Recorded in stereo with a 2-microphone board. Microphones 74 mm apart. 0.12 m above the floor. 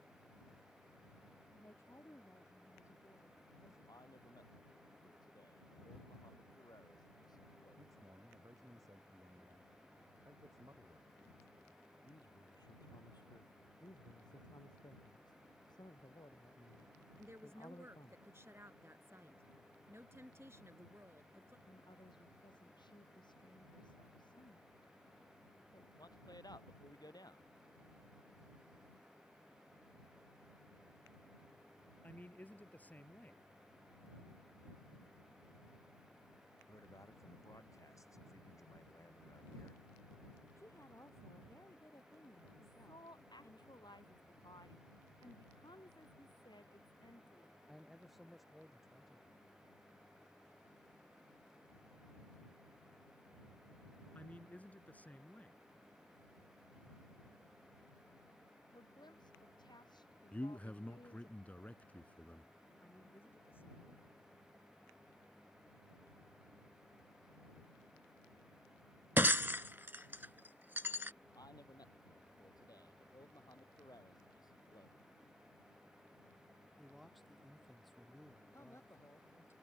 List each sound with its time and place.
1.6 s a woman speaking: 35° left (ahead or behind); by 3.8 s 45° left (ahead or behind)
3.9 s a man speaking: 60° left (ahead or behind)
7.8 s a man speaking: 45° right (ahead or behind)
12.0 s a man speaking: 65° left (ahead or behind)
13.8 s a man speaking: 65° left (ahead or behind)
17.2 s a woman speaking: 35° right (ahead or behind)
21.7 s a woman speaking: 80° left
26.0 s a man speaking: 60° left (ahead or behind)
32.0 s a man speaking: 20° left (ahead or behind)
36.7 s a man speaking: 45° left (ahead or behind)
40.6 s a woman speaking: 40° left (ahead or behind)
42.6 s a woman speaking: 75° left (ahead or behind)
47.7 s a man speaking: centre (ahead or behind)
54.1 s a man speaking: 20° left (ahead or behind)
58.7 s a woman speaking: 70° left (ahead or behind)
60.3 s a man speaking: 20° left (ahead or behind)
62.8 s a man speaking: 30° left (ahead or behind)
69.2 s breaking glass: 25° right (ahead or behind)
71.3 s a man speaking: 60° left (ahead or behind)
76.8 s a man speaking: centre (ahead or behind)
78.5 s a man speaking: 35° left (ahead or behind)